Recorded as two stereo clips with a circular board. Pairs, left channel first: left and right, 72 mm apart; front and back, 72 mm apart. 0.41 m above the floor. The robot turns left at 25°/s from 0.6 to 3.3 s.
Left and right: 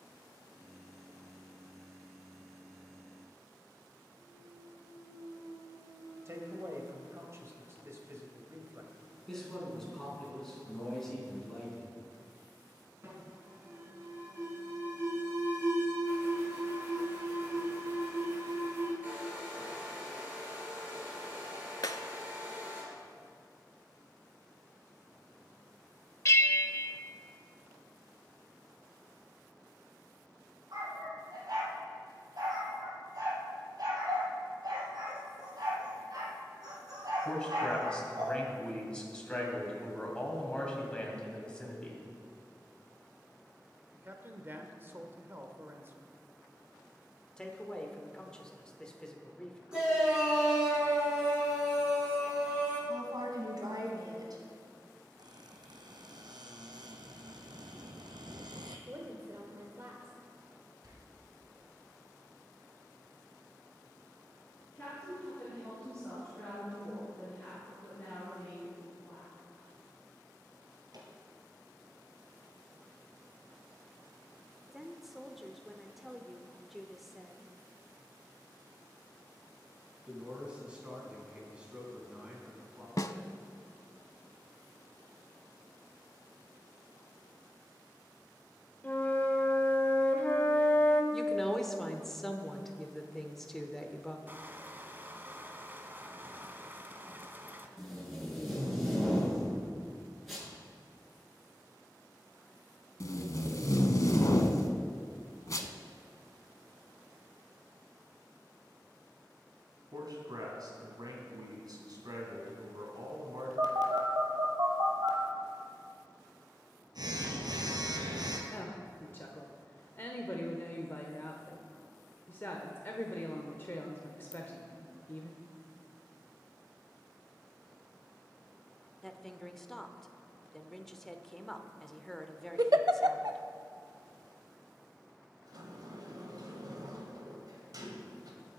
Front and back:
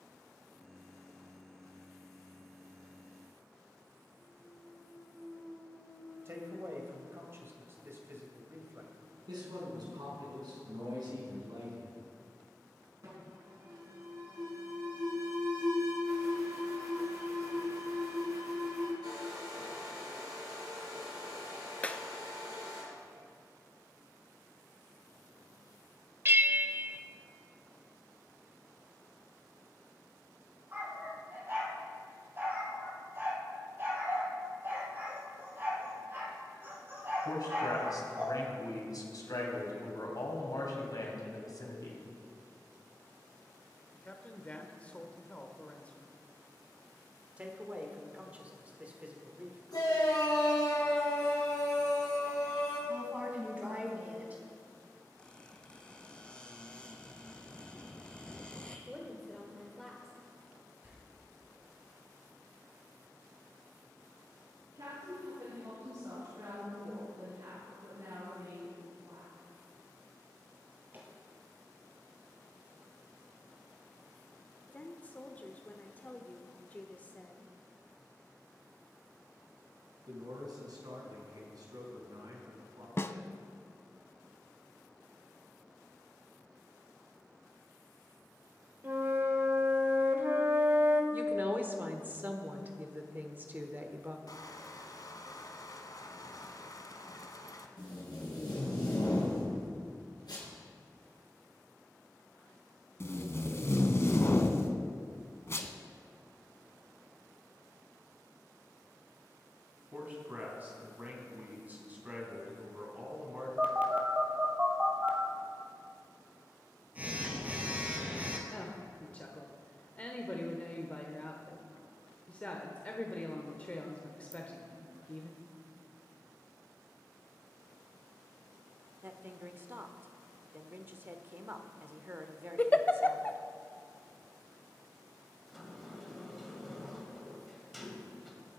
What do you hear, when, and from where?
4.2 s a clunk: 55° right, 5.5 m
6.2 s a man speaking: 135° right, 2 m
9.3 s a man speaking: 175° left, 4.5 m
13.0 s an alarm: 150° right, 5.5 m
19.0 s a hair dryer: 160° right, 4.5 m
21.8 s breaking glass: 70° left, 0.7 m
26.2 s a bell: 130° left, 0.6 m
30.7 s a dog barking: 125° right, 4 m
37.2 s a man speaking: 15° left, 3 m
43.9 s a man speaking: 60° right, 1.1 m
47.4 s a man speaking: 150° left, 1.4 m
49.7 s a shout: 10° right, 5 m
52.9 s a woman speaking: 115° right, 3 m
55.2 s a squeak: 75° right, 1.4 m
58.9 s a woman speaking: 90° right, 1.4 m
60.8 s a door slam: 120° right, 3 m
64.7 s a woman speaking: 165° left, 6 m
70.6 s a drawer: 120° right, 3 m
74.7 s a woman speaking: 10° right, 0.8 m
80.1 s a man speaking: 165° right, 3.5 m
83.0 s a snare drum: 55° left, 0.6 m
88.8 s a flute: 145° left, 1.1 m
91.1 s a woman speaking: 170° left, 1.0 m
94.3 s crushing: 30° right, 1.1 m
97.8 s tape being pulled: straight ahead, 5.5 m
103.0 s tape being pulled: 50° left, 1.0 m
109.9 s a man speaking: 115° right, 3 m
113.6 s a phone buzzing: 110° right, 1.7 m
118.5 s a woman speaking: 55° left, 1.1 m
124.3 s a ringtone: 165° left, 1.3 m
129.0 s a woman speaking: 170° left, 0.8 m
132.6 s a giggle: 65° right, 0.6 m
135.5 s a sliding door: 90° right, 2 m